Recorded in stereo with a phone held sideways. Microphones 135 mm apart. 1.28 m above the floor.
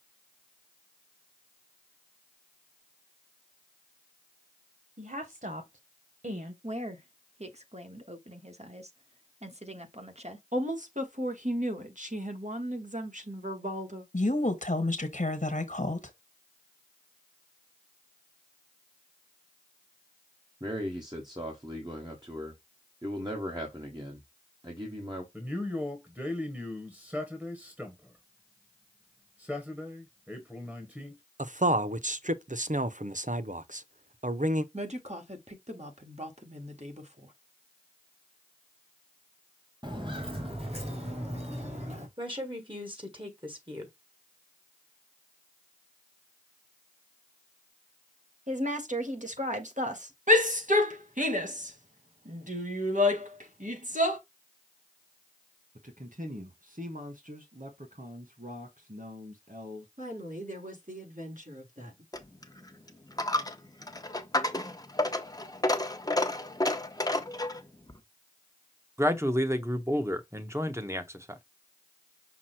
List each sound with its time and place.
5.0 s a woman speaking: 80° right, 0.9 m
6.6 s a woman speaking: 55° right (ahead or behind), 1.1 m
10.5 s a woman speaking: 70° right (ahead or behind), 1.4 m
14.1 s a woman speaking: 70° left (ahead or behind), 1.3 m
20.6 s a man speaking: 30° right (ahead or behind), 1.2 m
25.3 s a man speaking: 10° right (ahead or behind), 1.2 m
31.4 s a man speaking: 70° right (ahead or behind), 0.6 m
34.7 s a woman speaking: 55° right (ahead or behind), 1.4 m
39.8 s footsteps: 35° right (ahead or behind), 1.5 m; by 42.1 s 55° right (ahead or behind), 2.5 m
42.2 s a woman speaking: 40° right (ahead or behind), 1.4 m
48.5 s a woman speaking: 65° right (ahead or behind), 1.6 m
50.3 s a shout: 70° right (ahead or behind), 1.7 m
55.8 s a man speaking: 80° right, 1.2 m
60.0 s a woman speaking: 75° right (ahead or behind), 3 m
62.1 s a dropped coin: 30° left (ahead or behind), 0.7 m
69.0 s a man speaking: 20° right (ahead or behind), 0.9 m